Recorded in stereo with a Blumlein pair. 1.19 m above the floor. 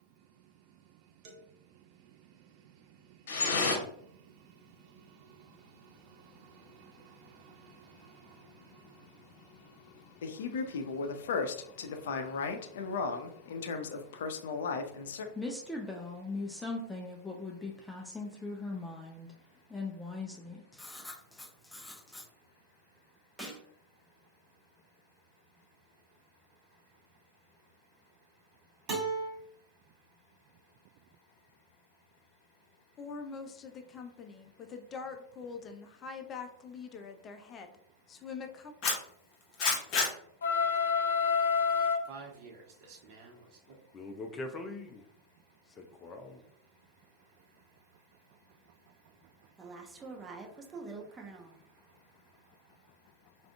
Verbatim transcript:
The Hebrew people were the first to define right and wrong in terms of personal life and service. Mister Bell knew something of what would be passing through her mind, and wisely. Foremost of the company, with a dark golden, high-backed leader at their head, swim a couple. Five years this man was... We'll go carefully, said Coral. The last to arrive was the little colonel.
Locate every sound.
1.2 s a man speaking: 45° right, 1.0 m
3.3 s dripping: 55° left, 1.0 m
10.2 s a man speaking: 60° left, 0.5 m
15.3 s a woman speaking: 5° left, 0.5 m
20.7 s writing: 10° left, 0.9 m
23.4 s a snare drum: 5° right, 1.0 m
28.9 s a guitar: 30° right, 2.0 m
33.0 s a woman speaking: 30° left, 0.5 m
38.8 s a zipper: 40° left, 0.9 m
40.4 s a flute: 65° left, 0.7 m
42.0 s a man speaking: 45° right, 1.1 m
43.9 s a man speaking: 25° left, 0.6 m
49.6 s a woman speaking: 20° right, 0.7 m